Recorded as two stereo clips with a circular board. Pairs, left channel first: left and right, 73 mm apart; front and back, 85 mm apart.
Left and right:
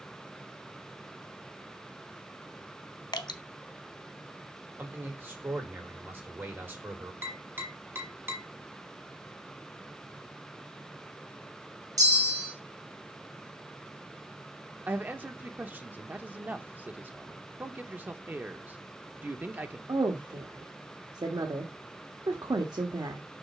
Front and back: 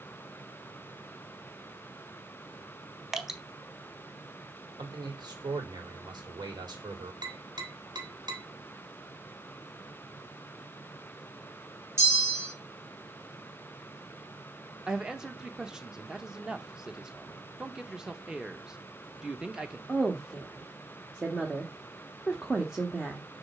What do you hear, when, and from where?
3.1 s dripping: 95° left, 1.0 m
4.8 s a man speaking: 150° right, 3 m
7.2 s tapping: 150° right, 2.5 m
12.0 s a bell: 125° right, 2.5 m
14.9 s a man speaking: 110° right, 1.0 m
19.9 s a woman speaking: 100° right, 1.4 m